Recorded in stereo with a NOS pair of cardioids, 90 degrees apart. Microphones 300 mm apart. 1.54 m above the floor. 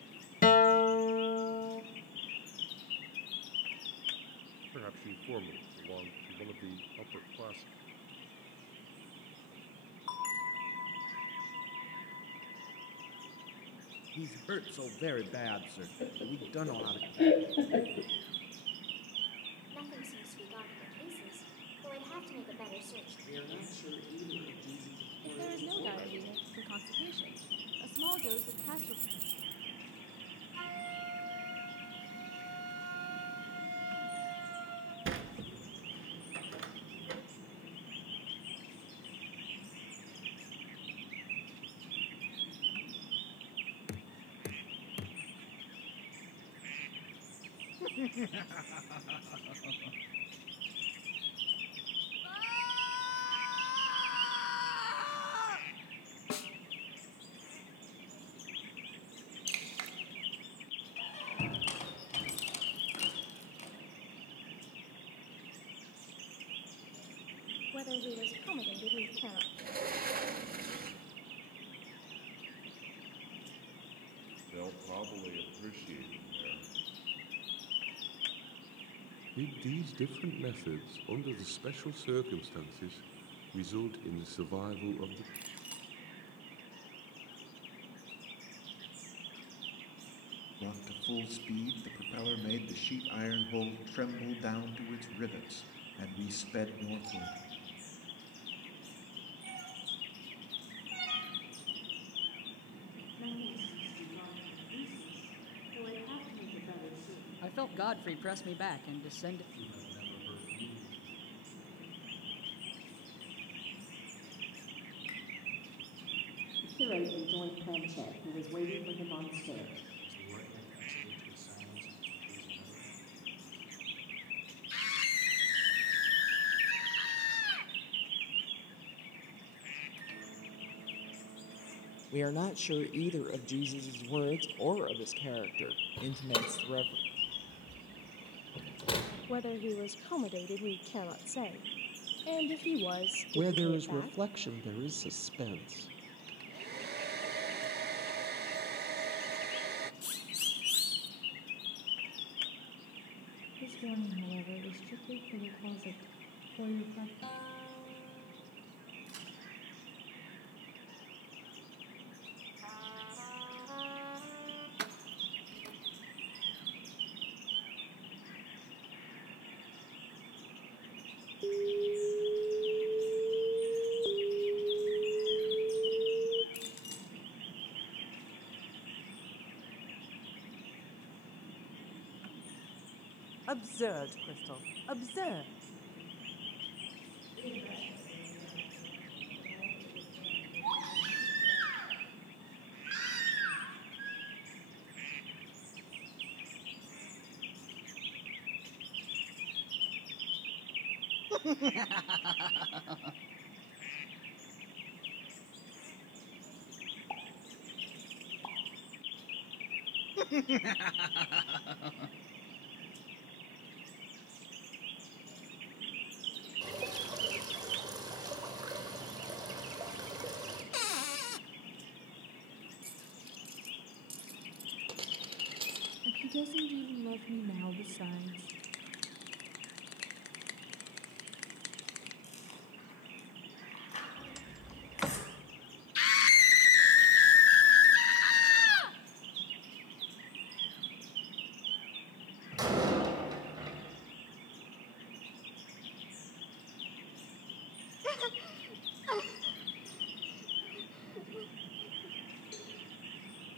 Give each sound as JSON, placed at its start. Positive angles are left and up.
{"t": 0.4, "sound": "a guitar", "azimuth_deg": 30, "distance_m": 0.9}
{"t": 4.7, "sound": "a man speaking", "azimuth_deg": -50, "distance_m": 0.8}
{"t": 10.1, "sound": "a bell", "azimuth_deg": 55, "distance_m": 3.0}
{"t": 14.2, "sound": "a man speaking", "azimuth_deg": 40, "distance_m": 1.0}
{"t": 16.0, "sound": "laughter", "azimuth_deg": 40, "distance_m": 1.2}
{"t": 19.7, "sound": "a woman speaking", "azimuth_deg": 0, "distance_m": 5.0}
{"t": 23.3, "sound": "a woman speaking", "azimuth_deg": 40, "distance_m": 5.0}
{"t": 25.2, "sound": "a woman speaking", "azimuth_deg": -70, "distance_m": 0.9}
{"t": 27.9, "sound": "keys jangling", "azimuth_deg": -60, "distance_m": 1.6}
{"t": 30.5, "sound": "a flute", "azimuth_deg": -60, "distance_m": 3.0}
{"t": 35.0, "sound": "a sliding door", "azimuth_deg": -45, "distance_m": 1.7}
{"t": 43.9, "sound": "knocking", "azimuth_deg": 35, "distance_m": 0.7}
{"t": 47.8, "sound": "laughter", "azimuth_deg": 40, "distance_m": 0.6}
{"t": 52.2, "sound": "a shout", "azimuth_deg": 55, "distance_m": 1.6}
{"t": 56.3, "sound": "a snare drum", "azimuth_deg": 70, "distance_m": 1.0}
{"t": 59.5, "sound": "dripping", "azimuth_deg": -65, "distance_m": 3.0}
{"t": 61.0, "sound": "a squeak", "azimuth_deg": 25, "distance_m": 4.5}
{"t": 67.7, "sound": "a woman speaking", "azimuth_deg": 10, "distance_m": 2.5}
{"t": 69.5, "sound": "a sliding door", "azimuth_deg": -30, "distance_m": 1.9}
{"t": 74.5, "sound": "a man speaking", "azimuth_deg": -30, "distance_m": 2.5}
{"t": 79.4, "sound": "a man speaking", "azimuth_deg": -60, "distance_m": 1.2}
{"t": 85.3, "sound": "a clink", "azimuth_deg": -5, "distance_m": 2.5}
{"t": 90.6, "sound": "a man speaking", "azimuth_deg": 40, "distance_m": 2.5}
{"t": 97.0, "sound": "a cat meowing", "azimuth_deg": -40, "distance_m": 4.5}
{"t": 103.2, "sound": "a woman speaking", "azimuth_deg": 45, "distance_m": 3.5}
{"t": 107.4, "sound": "a man speaking", "azimuth_deg": 55, "distance_m": 0.9}
{"t": 109.5, "sound": "a man speaking", "azimuth_deg": 55, "distance_m": 5.5}
{"t": 115.1, "sound": "tapping", "azimuth_deg": 70, "distance_m": 5.0}
{"t": 116.6, "sound": "a woman speaking", "azimuth_deg": 10, "distance_m": 4.5}
{"t": 120.0, "sound": "a man speaking", "azimuth_deg": -50, "distance_m": 5.0}
{"t": 124.7, "sound": "a scream", "azimuth_deg": 60, "distance_m": 1.5}
{"t": 130.0, "sound": "a microwave", "azimuth_deg": -55, "distance_m": 1.6}
{"t": 132.1, "sound": "a woman speaking", "azimuth_deg": 25, "distance_m": 0.7}
{"t": 136.0, "sound": "a door slam", "azimuth_deg": 20, "distance_m": 4.0}
{"t": 139.3, "sound": "a woman speaking", "azimuth_deg": 20, "distance_m": 0.5}
{"t": 143.3, "sound": "a man speaking", "azimuth_deg": -20, "distance_m": 1.0}
{"t": 146.3, "sound": "a hair dryer", "azimuth_deg": -35, "distance_m": 0.8}
{"t": 150.0, "sound": "a siren", "azimuth_deg": 50, "distance_m": 3.0}
{"t": 153.6, "sound": "a woman speaking", "azimuth_deg": 30, "distance_m": 1.7}
{"t": 157.2, "sound": "a guitar", "azimuth_deg": 20, "distance_m": 5.0}
{"t": 159.1, "sound": "a crack", "azimuth_deg": -55, "distance_m": 7.5}
{"t": 162.6, "sound": "a trumpet", "azimuth_deg": -15, "distance_m": 1.8}
{"t": 164.8, "sound": "keys jangling", "azimuth_deg": -40, "distance_m": 1.5}
{"t": 171.4, "sound": "an alarm", "azimuth_deg": -10, "distance_m": 1.3}
{"t": 176.5, "sound": "a clink", "azimuth_deg": 35, "distance_m": 4.0}
{"t": 183.5, "sound": "a woman speaking", "azimuth_deg": 10, "distance_m": 0.7}
{"t": 187.4, "sound": "a woman speaking", "azimuth_deg": 50, "distance_m": 8.0}
{"t": 190.6, "sound": "a baby crying", "azimuth_deg": -55, "distance_m": 5.5}
{"t": 201.3, "sound": "laughter", "azimuth_deg": -15, "distance_m": 0.7}
{"t": 207.1, "sound": "a pop", "azimuth_deg": 15, "distance_m": 3.5}
{"t": 210.2, "sound": "laughter", "azimuth_deg": 40, "distance_m": 0.6}
{"t": 216.6, "sound": "dripping", "azimuth_deg": -15, "distance_m": 5.5}
{"t": 220.7, "sound": "a cupboard door", "azimuth_deg": 65, "distance_m": 0.7}
{"t": 222.8, "sound": "a dropped coin", "azimuth_deg": -20, "distance_m": 2.5}
{"t": 226.1, "sound": "a woman speaking", "azimuth_deg": -45, "distance_m": 1.3}
{"t": 228.5, "sound": "a finger snap", "azimuth_deg": 50, "distance_m": 1.6}
{"t": 232.2, "sound": "chewing", "azimuth_deg": 25, "distance_m": 7.0}
{"t": 234.2, "sound": "a sliding door", "azimuth_deg": 0, "distance_m": 2.0}
{"t": 235.9, "sound": "a scream", "azimuth_deg": 55, "distance_m": 1.1}
{"t": 242.5, "sound": "a door slam", "azimuth_deg": -15, "distance_m": 6.5}
{"t": 248.0, "sound": "a gasp", "azimuth_deg": 5, "distance_m": 0.8}
{"t": 252.5, "sound": "a cowbell", "azimuth_deg": 35, "distance_m": 7.5}